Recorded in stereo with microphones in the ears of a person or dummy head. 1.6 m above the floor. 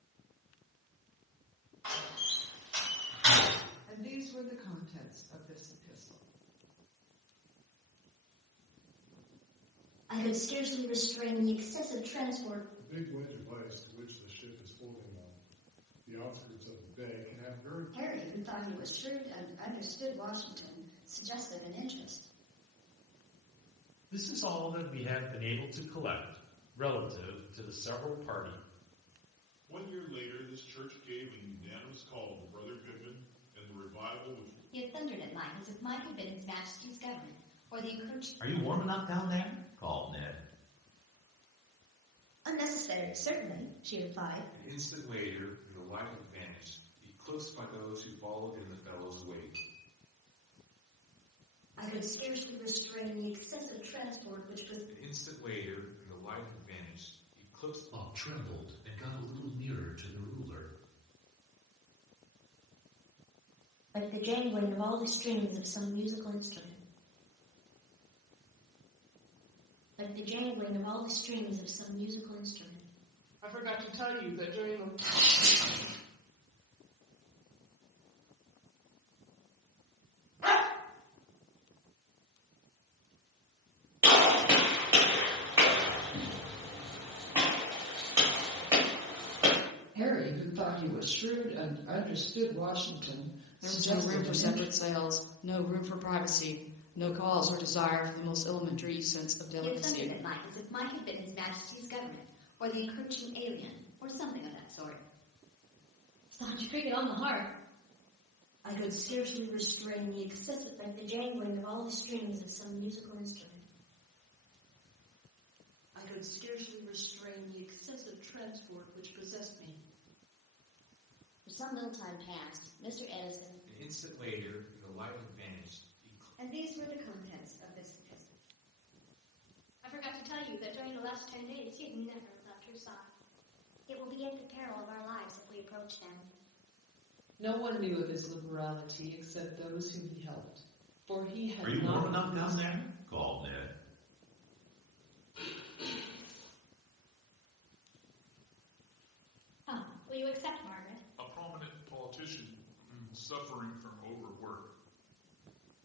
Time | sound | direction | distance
1.8 | a door slam | 60° right (ahead or behind) | 1.8 m
3.9 | a woman speaking | centre (ahead or behind) | 1.3 m
10.1 | a woman speaking | 65° right (ahead or behind) | 1.7 m
12.8 | a man speaking | 60° right (ahead or behind) | 1.5 m
17.9 | a woman speaking | 70° right (ahead or behind) | 1.4 m
24.1 | a man speaking | 40° left (ahead or behind) | 0.7 m
29.7 | a man speaking | 35° right (ahead or behind) | 1.6 m
34.7 | a woman speaking | 25° left (ahead or behind) | 0.8 m
38.4 | a man speaking | 15° left (ahead or behind) | 0.7 m
42.5 | a woman speaking | 80° right | 0.6 m
44.5 | a man speaking | 60° right (ahead or behind) | 1.3 m
49.5 | a clink | 65° right (ahead or behind) | 1.2 m
51.8 | a woman speaking | 70° right (ahead or behind) | 1.6 m
54.9 | a man speaking | 55° left (ahead or behind) | 0.7 m
57.9 | a man speaking | 55° right (ahead or behind) | 1.3 m
63.9 | a woman speaking | 5° right (ahead or behind) | 0.9 m
70.0 | a woman speaking | 50° right (ahead or behind) | 0.6 m
73.4 | a woman speaking | 20° right (ahead or behind) | 0.7 m
75.0 | a sneeze | 55° right (ahead or behind) | 1.6 m
80.4 | a dog barking | 10° right (ahead or behind) | 1.4 m
84.0 | a gunshot | 15° right (ahead or behind) | 1.5 m
90.0 | a woman speaking | 50° right (ahead or behind) | 0.5 m
93.6 | a woman speaking | 70° left (ahead or behind) | 0.5 m
99.6 | a woman speaking | 55° left (ahead or behind) | 0.8 m
106.3 | a woman speaking | 30° right (ahead or behind) | 0.5 m
108.6 | a woman speaking | 60° right (ahead or behind) | 1.0 m
110.8 | a woman speaking | 40° right (ahead or behind) | 1.5 m
116.0 | a woman speaking | 70° right (ahead or behind) | 0.8 m
121.5 | a woman speaking | 25° left (ahead or behind) | 0.6 m
123.7 | a man speaking | 40° right (ahead or behind) | 0.9 m
126.4 | a woman speaking | 35° right (ahead or behind) | 0.8 m
129.8 | a woman speaking | 60° left (ahead or behind) | 0.8 m
133.9 | a woman speaking | 60° left (ahead or behind) | 0.7 m
137.4 | a woman speaking | 30° right (ahead or behind) | 0.7 m
141.6 | a man speaking | 60° right (ahead or behind) | 0.7 m
145.3 | throat clearing | 25° left (ahead or behind) | 0.5 m
149.7 | a woman speaking | 40° left (ahead or behind) | 0.8 m
151.2 | a man speaking | 75° left (ahead or behind) | 0.7 m